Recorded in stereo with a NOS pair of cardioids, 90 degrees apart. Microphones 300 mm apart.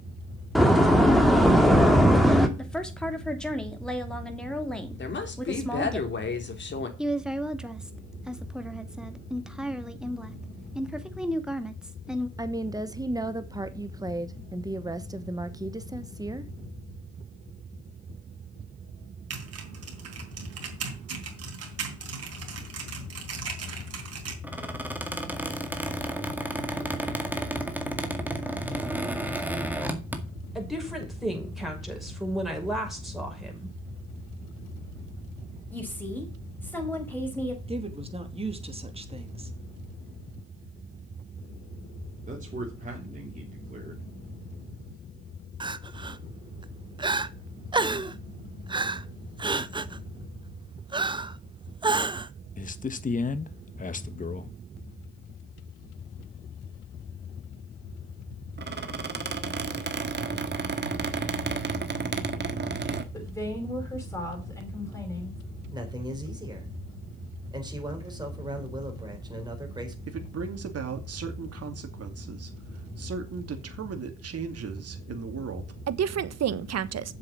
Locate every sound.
0.6 s a door slam: straight ahead, 2 m
2.6 s a woman speaking: 5° left, 3 m
5.0 s a woman speaking: 40° left, 3.5 m
7.0 s a woman speaking: straight ahead, 1.8 m
12.4 s a woman speaking: 15° right, 1.2 m
19.3 s typing on a keyboard: 55° right, 3 m
24.4 s a squeak: 5° right, 1.9 m
30.6 s a woman speaking: straight ahead, 5.5 m
35.7 s a woman speaking: 5° left, 5.5 m
37.7 s a woman speaking: 20° right, 2.5 m
42.3 s a man speaking: 25° right, 3 m
45.6 s crying: 15° right, 0.6 m
52.6 s a man speaking: 25° left, 1.4 m
58.6 s a squeak: 35° right, 1.6 m
63.1 s a woman speaking: 10° left, 5.5 m
65.7 s a man speaking: 15° right, 4 m
70.1 s a man speaking: 50° right, 2.5 m
75.9 s a woman speaking: 60° right, 1.1 m